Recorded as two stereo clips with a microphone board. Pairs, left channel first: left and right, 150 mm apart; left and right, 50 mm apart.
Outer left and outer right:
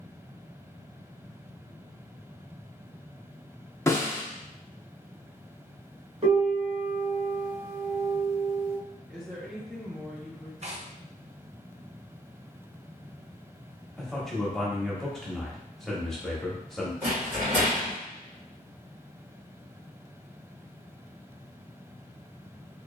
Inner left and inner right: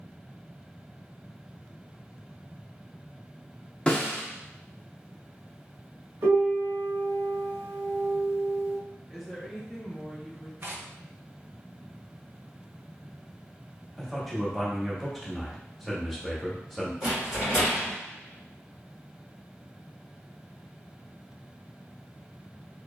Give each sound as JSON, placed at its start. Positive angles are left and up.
{"t": 3.9, "sound": "a snare drum", "side_deg": 20, "distance_m": 0.5}
{"t": 6.2, "sound": "a piano", "side_deg": -45, "distance_m": 0.8}
{"t": 9.1, "sound": "a woman speaking", "side_deg": 0, "distance_m": 0.8}
{"t": 10.6, "sound": "tearing paper", "side_deg": -50, "distance_m": 0.5}
{"t": 14.0, "sound": "a man speaking", "side_deg": 0, "distance_m": 0.8}
{"t": 17.0, "sound": "a rattle", "side_deg": -15, "distance_m": 1.5}